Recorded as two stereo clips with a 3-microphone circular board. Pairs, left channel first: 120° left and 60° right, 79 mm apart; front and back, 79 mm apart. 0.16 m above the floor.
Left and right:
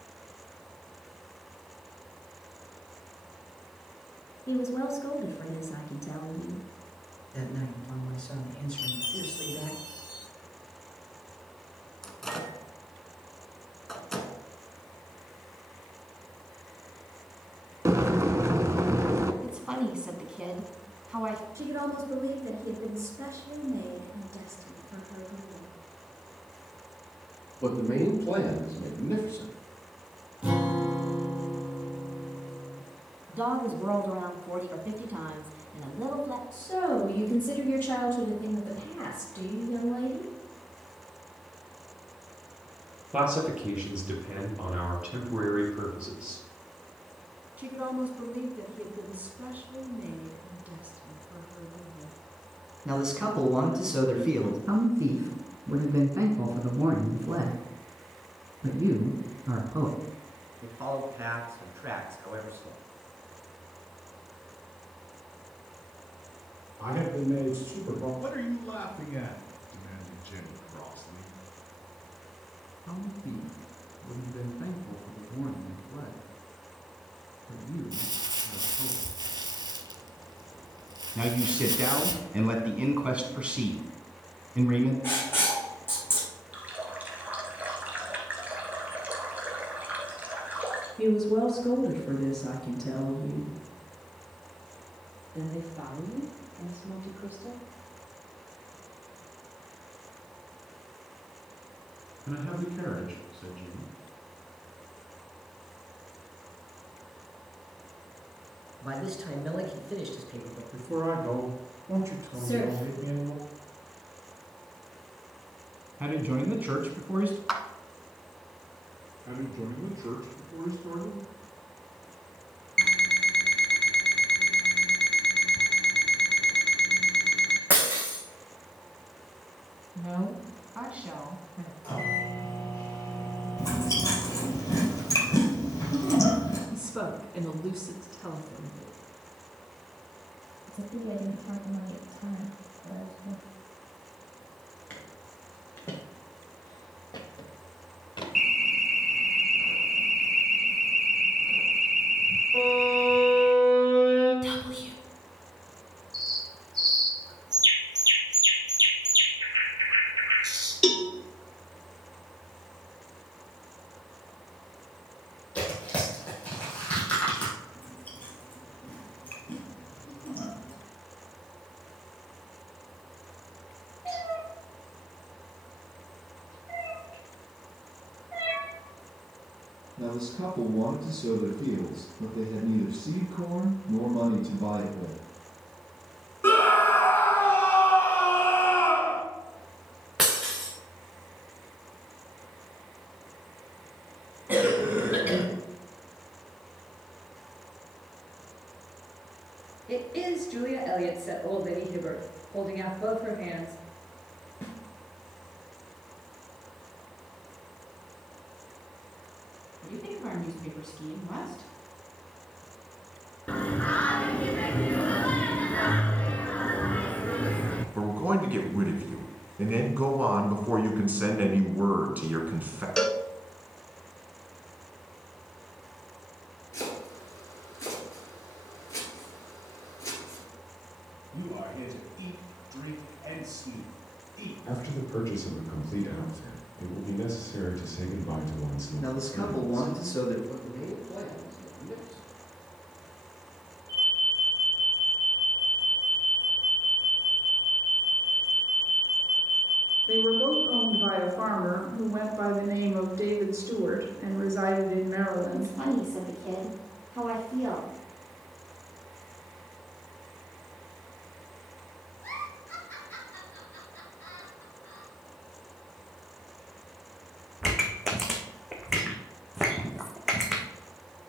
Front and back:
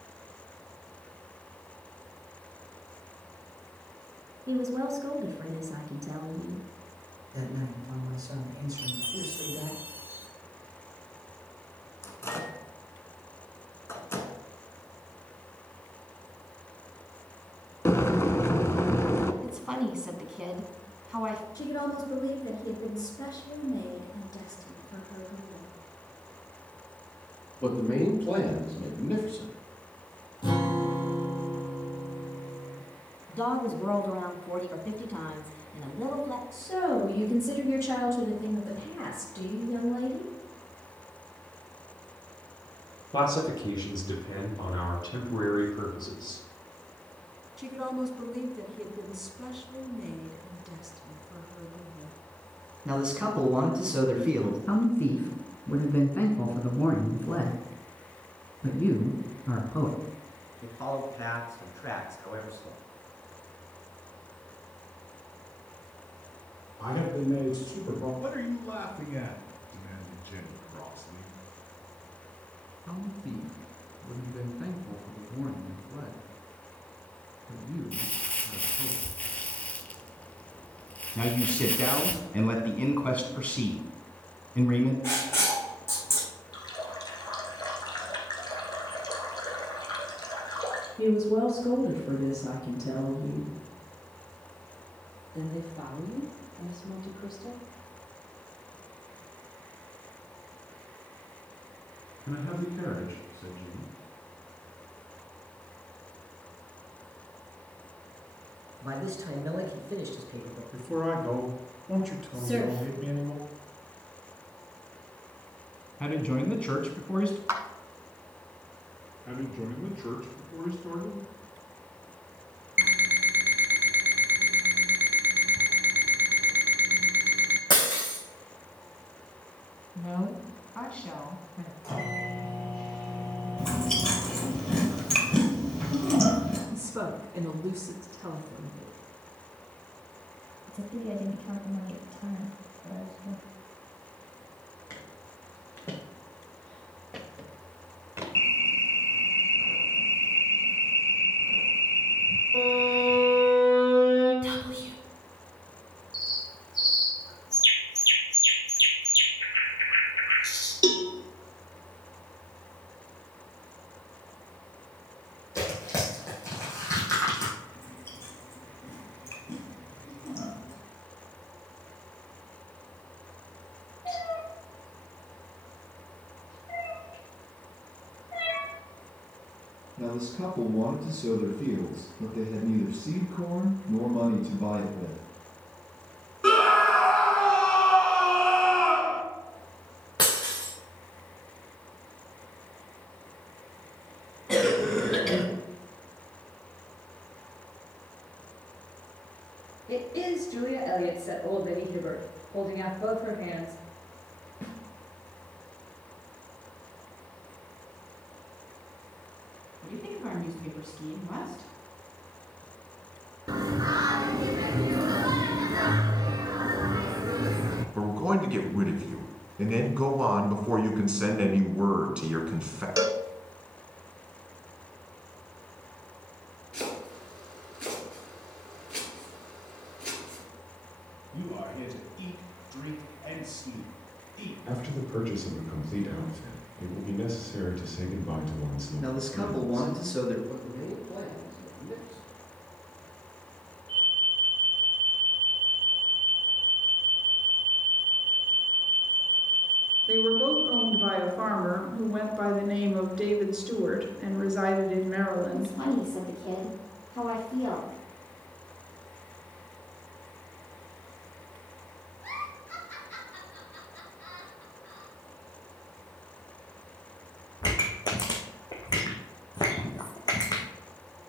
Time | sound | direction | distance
4.5 | a woman speaking | 155° left | 1.5 m
7.3 | a man speaking | 165° right | 2.5 m
8.8 | a chime | 120° left | 0.7 m
12.0 | a microwave | 40° left | 1.1 m
17.9 | boiling | 35° right | 0.6 m
19.4 | a woman speaking | 115° right | 1.2 m
21.6 | a woman speaking | 20° right | 2 m
27.6 | a man speaking | 65° left | 3.5 m
30.4 | a guitar | 15° left | 3 m
33.3 | a woman speaking | 35° right | 1.3 m
36.5 | a woman speaking | 55° left | 4.5 m
43.1 | a man speaking | 15° left | 3.5 m
47.6 | a woman speaking | 100° right | 1.4 m
52.9 | a man speaking | 125° right | 1.7 m
54.7 | a man speaking | 45° right | 1.4 m
60.6 | a man speaking | 25° right | 1.8 m
66.8 | a man speaking | 5° right | 4 m
68.2 | a man speaking | 55° left | 1.8 m
72.9 | a man speaking | 90° left | 1.7 m
77.9 | crumpling | 70° right | 0.7 m
81.2 | a man speaking | 20° right | 1.2 m
85.0 | writing | 60° left | 2 m
86.5 | a running tap | 5° left | 1.6 m
91.0 | a woman speaking | 35° left | 3 m
95.3 | a woman speaking | 5° left | 3.5 m
102.3 | a man speaking | 25° left | 1.9 m
108.8 | a man speaking | 140° right | 2 m
110.7 | a man speaking | 90° right | 2 m
112.3 | a woman speaking | 80° left | 2.5 m
116.0 | a man speaking | 50° right | 1.1 m
117.5 | a clap | 145° right | 1.0 m
119.2 | a man speaking | 65° right | 2.5 m
122.8 | an alarm clock | 170° right | 0.6 m
127.7 | breaking glass | 5° left | 3.5 m
129.9 | a woman speaking | 35° right | 1.0 m
131.8 | a microwave | 60° left | 4 m
133.6 | chewing | 80° left | 3.5 m
136.7 | a woman speaking | 145° right | 1.4 m
140.7 | a woman speaking | 75° right | 3 m
144.9 | footsteps | 50° left | 3.5 m
148.3 | an alarm | 30° left | 1.0 m
152.5 | a violin | 45° left | 4.5 m
154.4 | whispering | 140° right | 1.2 m
156.1 | a bird | 30° right | 1.5 m
160.8 | a cowbell | 155° right | 1.8 m
165.6 | tearing paper | 50° left | 4 m
167.7 | chewing | 55° left | 2 m
174.1 | a cat meowing | 30° left | 4 m
180.0 | a man speaking | 80° right | 3.5 m
186.4 | a scream | 75° left | 1.4 m
190.2 | breaking glass | 25° left | 3 m
194.5 | a cough | 80° right | 1.2 m
199.9 | a woman speaking | 30° left | 3 m
204.6 | a snare drum | 60° left | 2.5 m
209.8 | a woman speaking | 55° left | 1.6 m
213.5 | singing | 170° right | 0.6 m
217.9 | a man speaking | 110° right | 1.6 m
223.0 | a cowbell | 160° right | 0.6 m
226.7 | chopping | 75° left | 3 m
231.3 | a man speaking | 20° right | 3.5 m
234.7 | a man speaking | 70° left | 4 m
239.0 | a man speaking | 80° left | 2.5 m
240.5 | a man speaking | 45° left | 3 m
243.9 | an alarm | 75° left | 4.5 m
250.1 | a woman speaking | 100° right | 2.5 m
255.5 | a woman speaking | 30° left | 4 m
262.2 | a giggle | 60° left | 3.5 m
267.6 | a pop | 30° left | 1.7 m